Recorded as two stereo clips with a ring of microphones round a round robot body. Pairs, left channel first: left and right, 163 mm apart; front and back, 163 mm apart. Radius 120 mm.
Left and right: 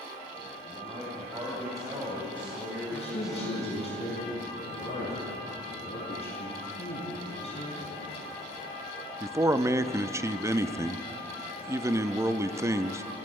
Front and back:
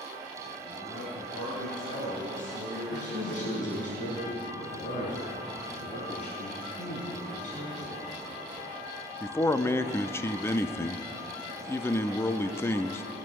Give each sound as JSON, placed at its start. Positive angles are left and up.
{"t": 0.7, "sound": "a man speaking", "azimuth_deg": -35, "distance_m": 3.0}
{"t": 2.9, "sound": "a man speaking", "azimuth_deg": 40, "distance_m": 5.0}
{"t": 9.2, "sound": "a man speaking", "azimuth_deg": -50, "distance_m": 0.5}